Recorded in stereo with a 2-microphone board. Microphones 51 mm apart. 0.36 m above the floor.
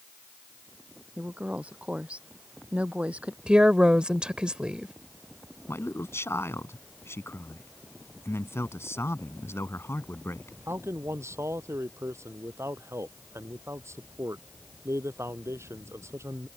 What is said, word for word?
They were girls, of course. No boys could... Pierre rose and took his leave. "My little child," she cried, and then fell to sobbing as though her heart would break. How can one solitary person without help and without support lay the foundations of such an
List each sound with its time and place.
1.2 s a woman speaking: 25° right (ahead or behind)
3.5 s a woman speaking: 20° right (ahead or behind)
5.7 s a man speaking: 60° left (ahead or behind)
10.7 s a man speaking: 65° right (ahead or behind)